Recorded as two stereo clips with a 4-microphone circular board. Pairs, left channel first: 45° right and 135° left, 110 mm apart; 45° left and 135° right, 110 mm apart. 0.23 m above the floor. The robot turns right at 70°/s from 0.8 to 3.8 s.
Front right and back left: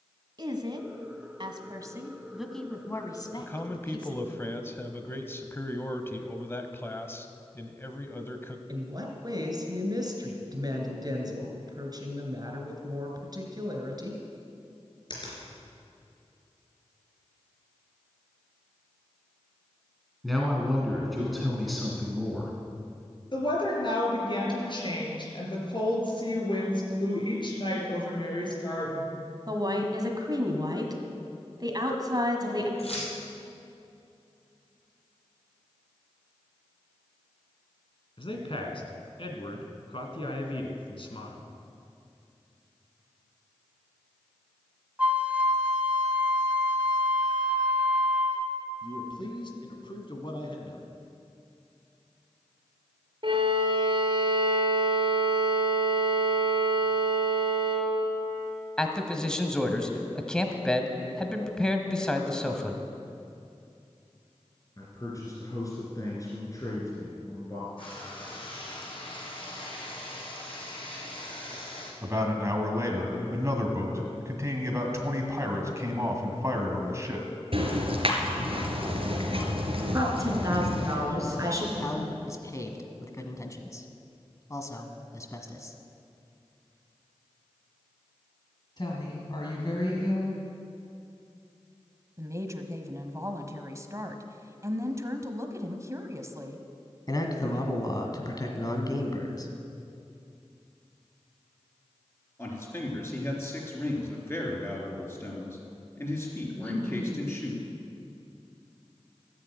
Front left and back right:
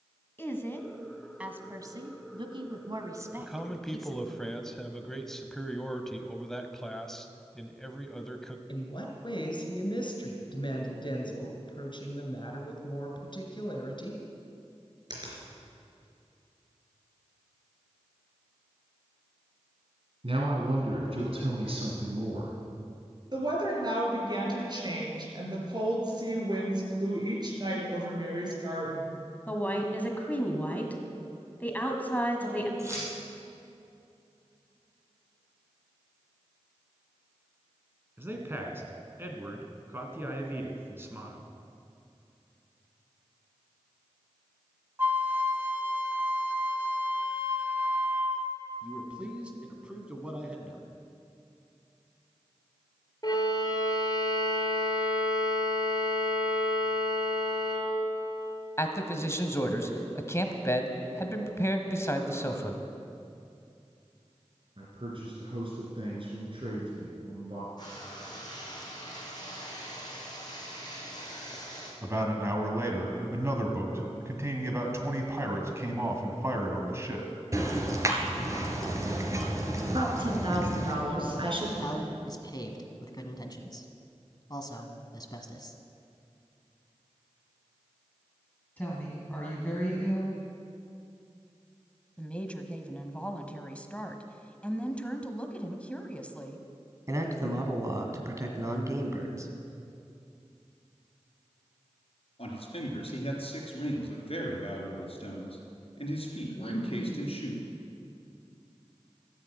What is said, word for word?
Is it? asked Percy, looking with more The respect than common people of easily. France have a great superiority over that class in every other country. In what ways may a mystery demand a Denzil approaching the matter with more particularity? Now I wonder if you'll tell me something more. The weather now began to change, and the cold sea winds blew each night over Mary's garden. The white is a creamy white. The outsides of the As they passed, Edward caught the eye of Edith and smiled. You were pleased and approved of what I had done. At the physician's orders, a camp bed had been prepared beside the sofa. I purchased a host of things from the tradespeople and bought. About an hour later, another boat, containing about twenty pirates, came off and fired on the ship. About ten thousand dollars I should have. is paved with good intentions. Also, asbestos. Tell me, are you very ill? The major gave an involuntary start and then turned to look at him curiously. Enact the model law to protect non-game birds. On his fingers he had six rings of very valuable stones, and his feet were encased in shoes.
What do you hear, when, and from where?
0.4 s a woman speaking: 110° left, 1.4 m; by 4.4 s 40° right, 1.4 m
3.4 s a man speaking: 65° right, 1.0 m; by 8.6 s 35° right, 1.0 m
8.7 s a woman speaking: 85° left, 2.5 m
15.1 s a finger snap: 85° right, 4 m
20.2 s a man speaking: 135° right, 2.5 m
23.3 s a woman speaking: 85° right, 4 m
29.5 s a woman speaking: 115° left, 1.9 m
32.8 s keys jangling: 70° right, 5 m
38.2 s a man speaking: 70° right, 2 m
45.0 s a flute: 170° right, 0.9 m
48.8 s a man speaking: 60° right, 2 m
53.2 s a violin: 100° left, 2.5 m
58.8 s a man speaking: 30° left, 1.3 m
64.8 s a man speaking: 100° right, 2.5 m
67.8 s frying: 5° right, 4 m
72.0 s a man speaking: 175° left, 1.9 m
77.5 s ticking: 165° left, 2.5 m
79.9 s a woman speaking: 170° right, 3 m
81.8 s a man speaking: 5° left, 1.4 m
88.8 s a woman speaking: 25° right, 1.9 m
92.2 s a woman speaking: 115° left, 1.2 m
97.1 s a man speaking: 85° right, 1.9 m
102.4 s a man speaking: 20° left, 3.5 m
106.5 s laughter: 30° left, 3.5 m